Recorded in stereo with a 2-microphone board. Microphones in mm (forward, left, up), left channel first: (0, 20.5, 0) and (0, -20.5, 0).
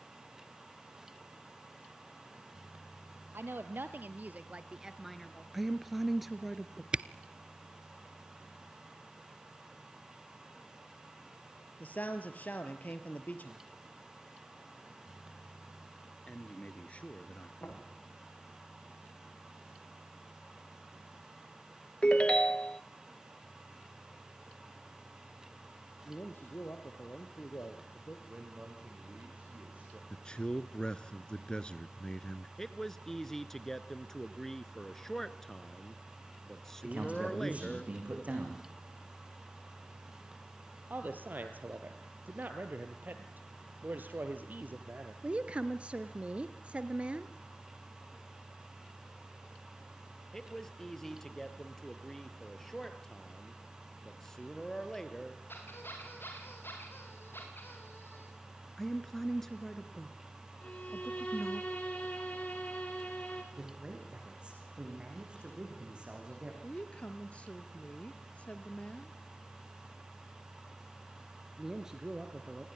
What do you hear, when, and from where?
3.3 s a woman speaking: 65° right (ahead or behind), 2.5 m; by 5.4 s 15° left (ahead or behind), 1.3 m
5.5 s a woman speaking: 5° right (ahead or behind), 1.4 m
6.9 s a camera shutter: 30° right (ahead or behind), 0.6 m
11.8 s a man speaking: 40° left (ahead or behind), 2.5 m
16.3 s a man speaking: 35° left (ahead or behind), 1.8 m
17.6 s knocking: 50° left (ahead or behind), 9.5 m
22.0 s a ringtone: 25° left (ahead or behind), 0.7 m
26.0 s a man speaking: 60° left (ahead or behind), 3 m
28.3 s a man speaking: 35° right (ahead or behind), 6.5 m
30.1 s a man speaking: 20° left (ahead or behind), 1.1 m
32.6 s a man speaking: 10° left (ahead or behind), 1.1 m
36.8 s a man speaking: 35° right (ahead or behind), 6 m
40.9 s a woman speaking: 50° right (ahead or behind), 3 m
45.2 s a woman speaking: 30° right (ahead or behind), 1.5 m
50.3 s a man speaking: 10° left (ahead or behind), 2.5 m
55.5 s a squeak: 65° left (ahead or behind), 8.5 m
58.8 s a woman speaking: 5° left (ahead or behind), 1.6 m
60.6 s a violin: 35° left (ahead or behind), 5 m
63.5 s a man speaking: 25° right (ahead or behind), 7 m
66.6 s a woman speaking: 30° left (ahead or behind), 1.9 m
71.6 s a man speaking: 15° right (ahead or behind), 1.8 m